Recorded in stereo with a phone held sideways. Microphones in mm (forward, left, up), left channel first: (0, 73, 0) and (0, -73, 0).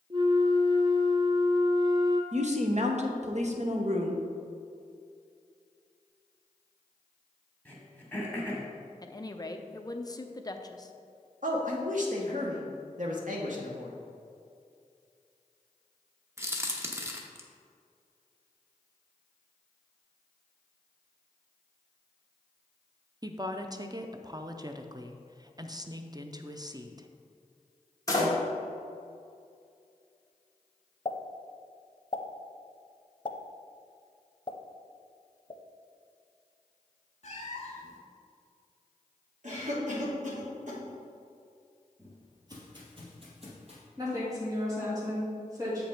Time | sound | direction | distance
0.1 | a flute | 35° right (ahead or behind) | 0.6 m
2.3 | a woman speaking | 55° right (ahead or behind) | 0.9 m
7.7 | throat clearing | 10° left (ahead or behind) | 1.6 m
9.0 | a woman speaking | 25° left (ahead or behind) | 0.5 m
11.4 | a man speaking | 60° right (ahead or behind) | 0.9 m
16.4 | a crack | 20° right (ahead or behind) | 0.9 m
23.2 | a woman speaking | 25° right (ahead or behind) | 0.5 m
28.1 | a door slam | 25° left (ahead or behind) | 1.3 m
31.1 | a pop | 35° left (ahead or behind) | 0.6 m
37.2 | a cat meowing | 45° left (ahead or behind) | 1.3 m
39.4 | a cough | 60° right (ahead or behind) | 2.5 m
42.0 | footsteps | 15° right (ahead or behind) | 1.8 m
44.0 | a woman speaking | 25° right (ahead or behind) | 2.5 m